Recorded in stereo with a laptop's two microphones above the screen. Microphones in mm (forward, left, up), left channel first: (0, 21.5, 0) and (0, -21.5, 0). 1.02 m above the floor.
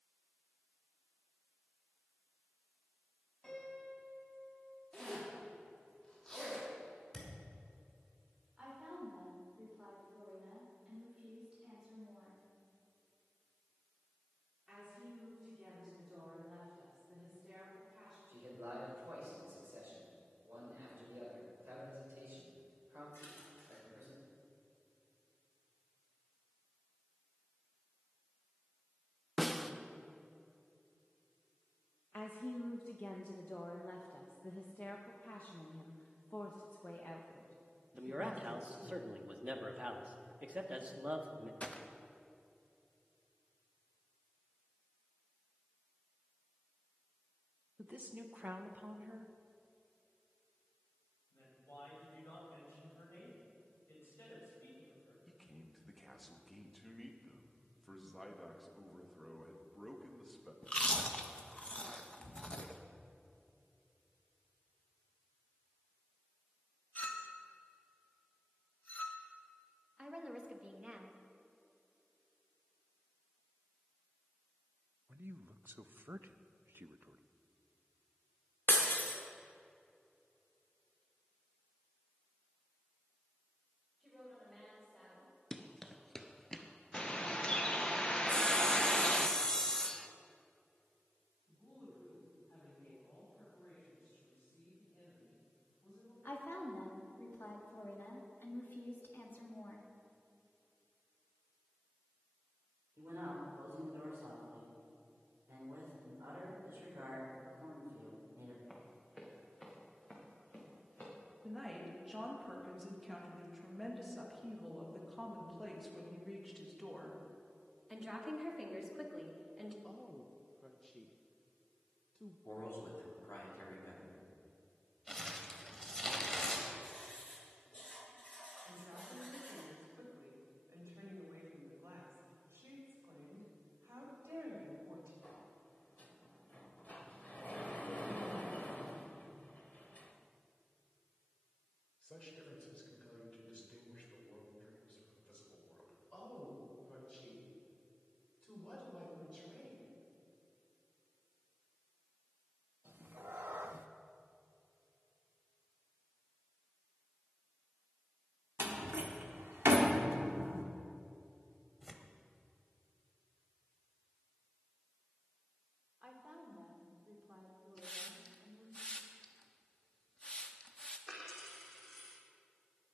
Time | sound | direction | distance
3.4 | a piano | 25° left (ahead or behind) | 5 m
4.9 | a zipper | 15° left (ahead or behind) | 2.5 m
7.1 | a thud | 20° left (ahead or behind) | 5 m
8.6 | a woman speaking | 20° right (ahead or behind) | 3.5 m
14.7 | a woman speaking | 10° right (ahead or behind) | 3.5 m
18.3 | a man speaking | 60° right (ahead or behind) | 5 m
23.1 | a splash | 80° left | 3.5 m
29.4 | a snare drum | 5° left (ahead or behind) | 0.7 m
32.1 | a woman speaking | 45° left (ahead or behind) | 0.7 m
37.9 | a man speaking | 30° right (ahead or behind) | 1.3 m
41.6 | a gunshot | 30° left (ahead or behind) | 0.7 m
47.8 | a woman speaking | 40° right (ahead or behind) | 0.7 m
51.3 | a woman speaking | 80° left | 5 m
55.3 | a man speaking | 10° left (ahead or behind) | 1.7 m
60.6 | chewing | 30° left (ahead or behind) | 1.0 m
67.0 | a clink | 40° left (ahead or behind) | 1.2 m
70.0 | a woman speaking | 25° right (ahead or behind) | 1.5 m
75.1 | a man speaking | 50° right (ahead or behind) | 0.6 m
78.7 | breaking glass | 55° left (ahead or behind) | 1.1 m
84.0 | a woman speaking | 10° left (ahead or behind) | 3 m
85.5 | running footsteps | 10° left (ahead or behind) | 1.0 m
86.9 | a bird | 25° left (ahead or behind) | 0.8 m
88.3 | sawing | 15° left (ahead or behind) | 0.5 m
91.5 | a woman speaking | 85° left | 5.5 m
96.2 | a woman speaking | 60° left (ahead or behind) | 1.9 m
103.0 | a man speaking | 70° right (ahead or behind) | 3 m
108.7 | running footsteps | 20° left (ahead or behind) | 4 m
111.4 | a woman speaking | 5° right (ahead or behind) | 1.6 m
117.9 | a woman speaking | 10° right (ahead or behind) | 2.5 m
119.8 | a woman speaking | 15° left (ahead or behind) | 0.5 m
122.5 | a man speaking | 70° left (ahead or behind) | 3 m
125.1 | crumpling | 15° left (ahead or behind) | 2 m
126.8 | writing | 35° left (ahead or behind) | 5 m
128.7 | a woman speaking | 85° right | 3.5 m
135.2 | a sliding door | 45° left (ahead or behind) | 1.1 m
142.0 | a man speaking | 35° left (ahead or behind) | 4 m
146.1 | a woman speaking | 35° left (ahead or behind) | 5 m
152.8 | a cat meowing | 55° right (ahead or behind) | 0.5 m
158.6 | a door slam | 80° right | 1.4 m
161.8 | tearing paper | 10° left (ahead or behind) | 1.3 m
166.0 | a woman speaking | 30° right (ahead or behind) | 2.5 m
167.8 | a hiss | 25° left (ahead or behind) | 0.6 m
171.1 | a dropped coin | 15° left (ahead or behind) | 4.5 m